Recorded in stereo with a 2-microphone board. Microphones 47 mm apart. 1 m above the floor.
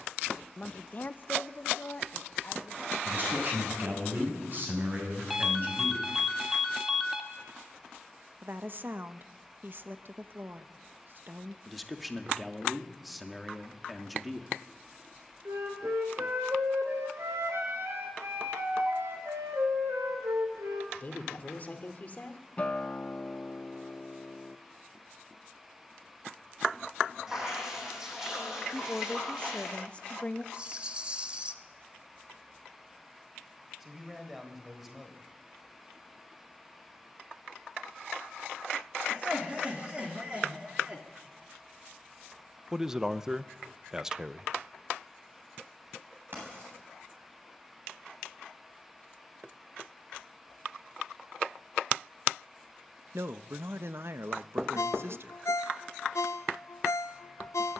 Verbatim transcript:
Monkey dance over to the door and out of the door. Description gallery, scenario M G D. Without a sound, he slipped to the floor. Stone. Description of gallery, scenario M G D. Baby covers, I think you said? He ordered his servants to bring up. So he ran down to know his mother. What is it, Arthur? Asked Harry. No, Bernard and I are like brother and sister.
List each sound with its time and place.
0.6 s a woman speaking: 15° left (ahead or behind), 0.7 m; by 4.0 s 30° left (ahead or behind), 2.5 m
3.0 s a man speaking: 40° right (ahead or behind), 6.5 m
5.3 s a ringtone: 5° right (ahead or behind), 1.7 m
8.4 s a woman speaking: 45° right (ahead or behind), 0.9 m
11.7 s a man speaking: centre (ahead or behind), 1.8 m
15.4 s a flute: 70° right (ahead or behind), 3.5 m
20.9 s a woman speaking: 35° left (ahead or behind), 2.5 m
22.6 s a guitar: 25° left (ahead or behind), 0.7 m
27.3 s dripping: 10° right (ahead or behind), 10 m
28.7 s a woman speaking: 25° left (ahead or behind), 1.1 m
30.5 s a rattle: 25° right (ahead or behind), 1.1 m
33.8 s a man speaking: 5° right (ahead or behind), 4 m
39.1 s laughter: 25° right (ahead or behind), 2.5 m
42.7 s a man speaking: 15° right (ahead or behind), 0.6 m
46.3 s writing: 50° right (ahead or behind), 8.5 m
53.1 s a man speaking: 60° right (ahead or behind), 0.6 m
54.8 s a ringtone: 75° left (ahead or behind), 0.7 m